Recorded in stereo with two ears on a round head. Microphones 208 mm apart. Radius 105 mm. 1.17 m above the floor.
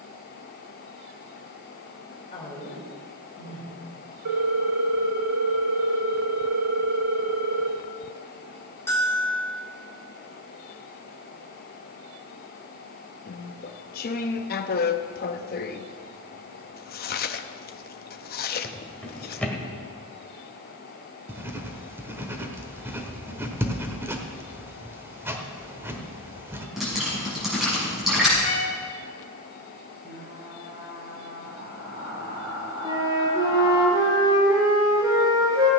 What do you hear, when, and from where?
2.3 s a woman speaking: 25° left (ahead or behind), 4.5 m
4.2 s a ringtone: 80° right, 3 m
8.9 s a bell: 10° left (ahead or behind), 2.5 m
13.2 s chewing: 40° left (ahead or behind), 0.6 m
18.6 s a drawer: 5° left (ahead or behind), 1.8 m
21.3 s writing: 10° right (ahead or behind), 1.2 m
26.8 s dripping: centre (ahead or behind), 6.5 m
28.4 s a violin: 30° left (ahead or behind), 6.5 m
30.0 s frying: 45° right (ahead or behind), 6.5 m
32.8 s a flute: 15° right (ahead or behind), 4 m